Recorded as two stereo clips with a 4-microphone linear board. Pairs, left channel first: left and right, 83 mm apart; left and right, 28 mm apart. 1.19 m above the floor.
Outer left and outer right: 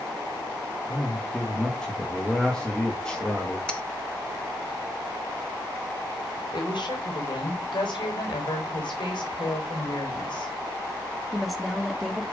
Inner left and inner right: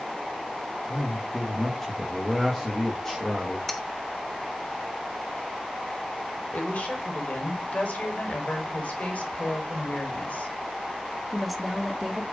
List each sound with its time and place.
0.8 s a man speaking: 10° left (ahead or behind), 2 m
3.7 s cutlery clinking: 10° left (ahead or behind), 1.6 m
6.5 s a woman speaking: 80° left, 4 m
11.3 s a woman speaking: centre (ahead or behind), 2 m